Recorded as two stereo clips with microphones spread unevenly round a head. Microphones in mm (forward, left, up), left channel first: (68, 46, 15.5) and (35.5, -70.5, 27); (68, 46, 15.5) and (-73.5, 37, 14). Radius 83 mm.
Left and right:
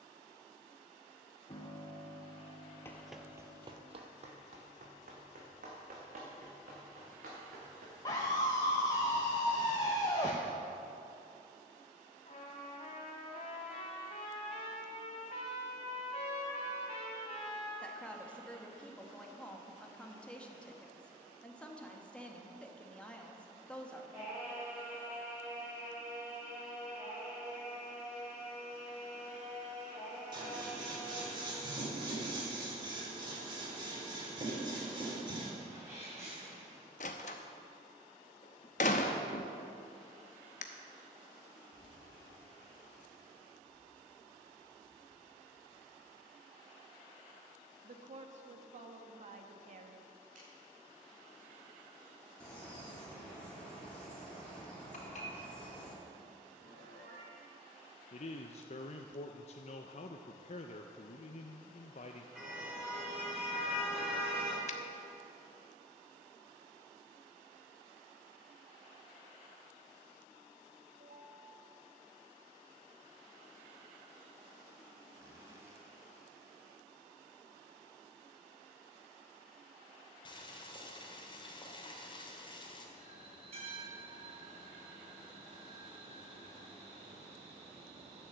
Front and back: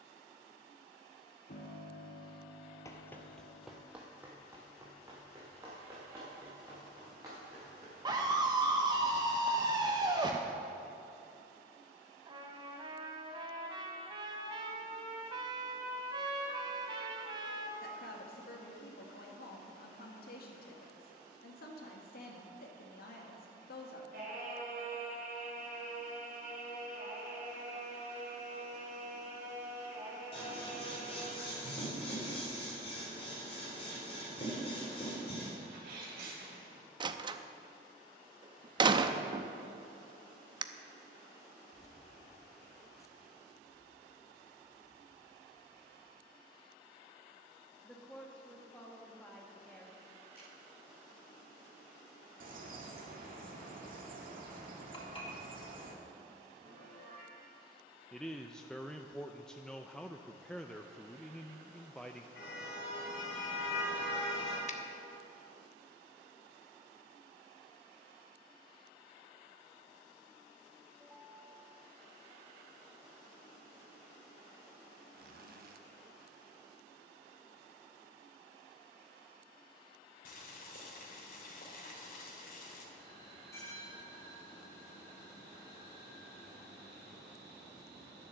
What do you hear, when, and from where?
1.5 s a piano: 20° left, 1.4 m
2.9 s running footsteps: 20° left, 1.0 m; by 7.9 s 105° right, 6.5 m
8.1 s a scream: 130° left, 1.0 m
12.3 s a trumpet: 130° left, 1.5 m
17.8 s a woman speaking: 5° right, 1.9 m
24.1 s singing: straight behind, 4 m
30.3 s scissors: 55° right, 4 m
35.6 s a sneeze: straight behind, 4.5 m
37.0 s a door slam: 125° left, 0.7 m
41.7 s keys jangling: 75° left, 2.5 m
47.8 s a woman speaking: 80° right, 1.5 m
50.4 s a finger snap: 100° right, 5.5 m
52.4 s a bird: 160° left, 2 m
54.9 s dishes clattering: 55° left, 4 m
56.6 s a piano: 125° right, 4.5 m
58.1 s a man speaking: 90° left, 0.6 m
62.4 s a car horn: 25° right, 4.5 m
64.7 s a finger snap: 45° left, 1.0 m
71.0 s a ringtone: 90° right, 1.3 m
75.1 s a zipper: straight behind, 0.9 m
80.2 s boiling: 25° left, 2.5 m
83.0 s a bell: 70° right, 4 m